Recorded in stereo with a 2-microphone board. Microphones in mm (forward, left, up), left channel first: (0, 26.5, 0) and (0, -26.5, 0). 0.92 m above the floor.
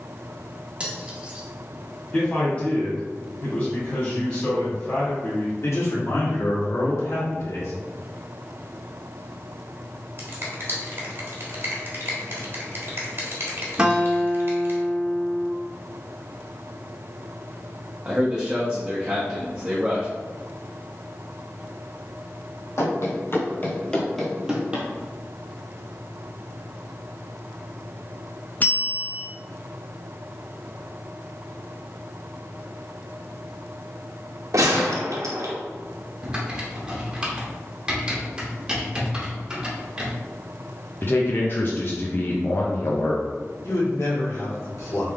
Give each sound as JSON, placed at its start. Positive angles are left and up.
{"t": 0.8, "sound": "cutlery clinking", "side_deg": -25, "distance_m": 0.8}
{"t": 2.1, "sound": "a man speaking", "side_deg": 25, "distance_m": 1.7}
{"t": 5.6, "sound": "a man speaking", "side_deg": 60, "distance_m": 1.8}
{"t": 10.2, "sound": "a finger snap", "side_deg": -50, "distance_m": 1.5}
{"t": 13.8, "sound": "a guitar", "side_deg": -20, "distance_m": 1.1}
{"t": 18.1, "sound": "a man speaking", "side_deg": -20, "distance_m": 0.9}
{"t": 22.8, "sound": "running footsteps", "side_deg": 60, "distance_m": 1.7}
{"t": 28.6, "sound": "a bell", "side_deg": 35, "distance_m": 0.6}
{"t": 34.5, "sound": "a gunshot", "side_deg": -80, "distance_m": 0.9}
{"t": 36.2, "sound": "typing on a keyboard", "side_deg": -15, "distance_m": 1.1}
{"t": 41.0, "sound": "a man speaking", "side_deg": 40, "distance_m": 0.7}
{"t": 43.6, "sound": "a man speaking", "side_deg": 65, "distance_m": 2.0}